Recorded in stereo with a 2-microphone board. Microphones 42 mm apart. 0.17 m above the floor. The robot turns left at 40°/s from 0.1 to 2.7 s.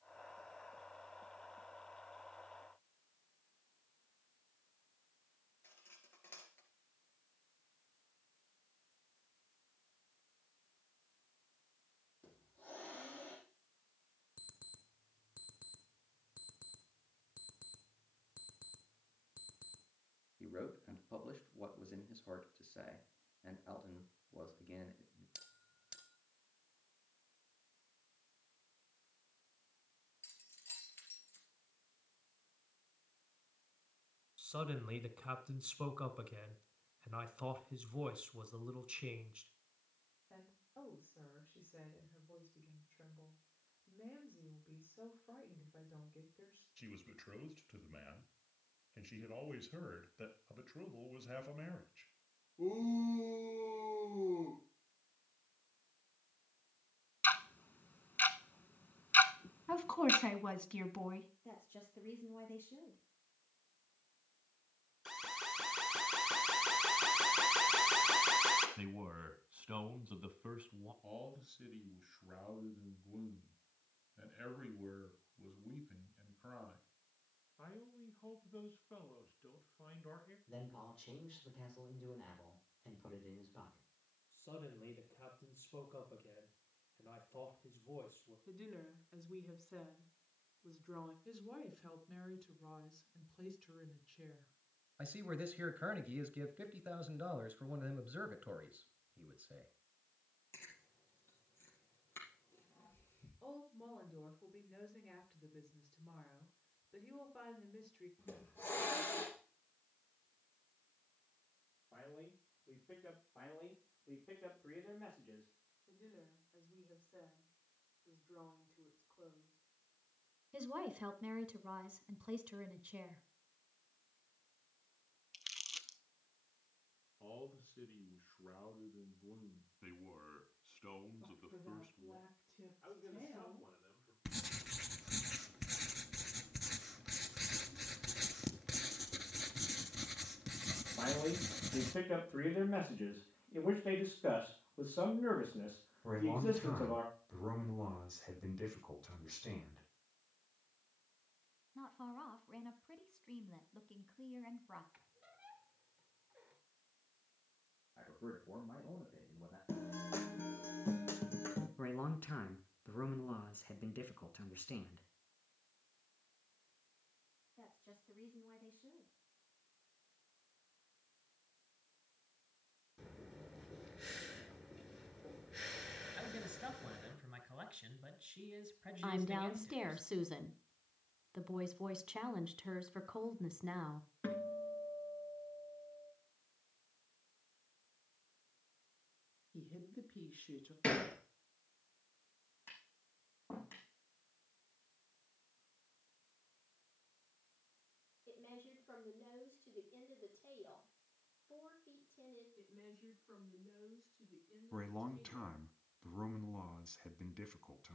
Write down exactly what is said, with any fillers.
He wrote and published what was in his heart to say, and Alton was again Suddenly the captain spoke up again, and I thought his voice was a little changed. "And, oh, sir," she said, and her voice began to tremble, "Mamsie will be so frightened if I don't get there." She was betrothed to the man, and she had always heard that a betrothal was half a marriage. Ooh! Of course I was, dear boy. That's just the reason why they should. They were stones of the first one. All the city was shrouded in gloom, and everywhere was weeping and crying. I only hope those fellows don't find our heir. Then Paul changed the castle into an apple and put it in his pocket. Suddenly the captain spoke up again, and I thought his voice was... The dinner, as we have said, was drawing. His wife helped Mary to rise and placed her in a chair. "I see where this here Carnegie is give fifty thousand dollars for one of them observatories," he would say. "Old Mullendorf will be nosing after the business tomorrow, but he will find the mystery." Finally, we've picked up, finally, we've picked up three of their messages. The dinner, as we have said, was drawing to its close. His wife helped Mary to rise and placed her in a chair. All the city was shrouded in gloom. They were stones but of the first black tip. I was going to stop one of them from... Finally, we picked up three of their messages, in which they discuss, with some nervousness, For a the long existence time, of our... the Roman laws had been difficult to understand. Not far off ran a pretty streamlet, looking clear and bright. I prefer to form my own opinion when that... For a long time, the Roman laws had been difficult to understand. That's just the reason why they should. I was going to stuff one of them for my collection, but she is prejudiced against it. "I'm downstairs, Susan." The boy's voice challenged hers for coldness now. He hid the pea shooter. It measured from the nose to the end of the tail. Four feet ten inches. It measured from the nose to the end of the tail. For a long time, the Roman laws had been difficult to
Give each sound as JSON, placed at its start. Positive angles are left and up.
{"t": 5.6, "sound": "cutlery clinking", "side_deg": 60, "distance_m": 2.0}
{"t": 12.2, "sound": "a hiss", "side_deg": 35, "distance_m": 5.0}
{"t": 14.4, "sound": "an alarm clock", "side_deg": -30, "distance_m": 1.2}
{"t": 20.4, "sound": "a man speaking", "side_deg": 30, "distance_m": 2.5}
{"t": 25.4, "sound": "a bell", "side_deg": -15, "distance_m": 2.0}
{"t": 30.2, "sound": "keys jangling", "side_deg": 60, "distance_m": 2.5}
{"t": 34.4, "sound": "a man speaking", "side_deg": -25, "distance_m": 1.5}
{"t": 40.3, "sound": "a woman speaking", "side_deg": 50, "distance_m": 6.5}
{"t": 46.8, "sound": "a man speaking", "side_deg": 0, "distance_m": 2.5}
{"t": 52.6, "sound": "a shout", "side_deg": 65, "distance_m": 3.0}
{"t": 57.2, "sound": "ticking", "side_deg": 50, "distance_m": 0.6}
{"t": 59.7, "sound": "a woman speaking", "side_deg": 25, "distance_m": 1.5}
{"t": 61.4, "sound": "a woman speaking", "side_deg": 55, "distance_m": 4.5}
{"t": 65.0, "sound": "an alarm", "side_deg": 0, "distance_m": 1.9}
{"t": 68.8, "sound": "a man speaking", "side_deg": -30, "distance_m": 1.2}
{"t": 71.0, "sound": "a man speaking", "side_deg": 0, "distance_m": 2.5}
{"t": 77.6, "sound": "a man speaking", "side_deg": 50, "distance_m": 2.0}
{"t": 80.5, "sound": "a man speaking", "side_deg": 25, "distance_m": 7.0}
{"t": 84.3, "sound": "a man speaking", "side_deg": 65, "distance_m": 4.0}
{"t": 88.5, "sound": "a woman speaking", "side_deg": 10, "distance_m": 1.9}
{"t": 91.2, "sound": "a woman speaking", "side_deg": 10, "distance_m": 2.0}
{"t": 95.0, "sound": "a man speaking", "side_deg": -25, "distance_m": 1.4}
{"t": 100.5, "sound": "chewing", "side_deg": 75, "distance_m": 3.5}
{"t": 103.4, "sound": "a woman speaking", "side_deg": 15, "distance_m": 3.0}
{"t": 108.2, "sound": "a hiss", "side_deg": 55, "distance_m": 4.0}
{"t": 111.9, "sound": "a man speaking", "side_deg": 30, "distance_m": 8.0}
{"t": 113.3, "sound": "a man speaking", "side_deg": 30, "distance_m": 8.5}
{"t": 115.9, "sound": "a woman speaking", "side_deg": 40, "distance_m": 8.0}
{"t": 120.5, "sound": "a woman speaking", "side_deg": -25, "distance_m": 1.3}
{"t": 125.3, "sound": "crumpling", "side_deg": 0, "distance_m": 0.6}
{"t": 127.2, "sound": "a man speaking", "side_deg": 50, "distance_m": 2.5}
{"t": 129.8, "sound": "a man speaking", "side_deg": 15, "distance_m": 1.5}
{"t": 131.2, "sound": "a woman speaking", "side_deg": 5, "distance_m": 7.5}
{"t": 132.8, "sound": "a man speaking", "side_deg": 25, "distance_m": 9.5}
{"t": 134.2, "sound": "writing", "side_deg": -5, "distance_m": 1.0}
{"t": 141.0, "sound": "a man speaking", "side_deg": 45, "distance_m": 6.5}
{"t": 146.0, "sound": "a man speaking", "side_deg": 20, "distance_m": 7.5}
{"t": 151.8, "sound": "a woman speaking", "side_deg": 15, "distance_m": 1.1}
{"t": 154.9, "sound": "a squeak", "side_deg": -25, "distance_m": 1.1}
{"t": 158.0, "sound": "a man speaking", "side_deg": 70, "distance_m": 3.0}
{"t": 159.7, "sound": "a guitar", "side_deg": 65, "distance_m": 1.6}
{"t": 161.8, "sound": "a man speaking", "side_deg": 50, "distance_m": 1.4}
{"t": 167.6, "sound": "a woman speaking", "side_deg": 35, "distance_m": 8.0}
{"t": 173.0, "sound": "breathing", "side_deg": 5, "distance_m": 1.9}
{"t": 176.2, "sound": "a man speaking", "side_deg": -15, "distance_m": 2.5}
{"t": 179.0, "sound": "a woman speaking", "side_deg": -20, "distance_m": 1.1}
{"t": 184.2, "sound": "a guitar", "side_deg": 40, "distance_m": 1.7}
{"t": 189.5, "sound": "a woman speaking", "side_deg": 40, "distance_m": 2.5}
{"t": 190.8, "sound": "a gunshot", "side_deg": 30, "distance_m": 1.9}
{"t": 192.7, "sound": "tapping", "side_deg": 55, "distance_m": 6.5}
{"t": 198.3, "sound": "a woman speaking", "side_deg": 60, "distance_m": 5.5}
{"t": 202.6, "sound": "a woman speaking", "side_deg": 10, "distance_m": 8.5}
{"t": 204.7, "sound": "a man speaking", "side_deg": 20, "distance_m": 1.1}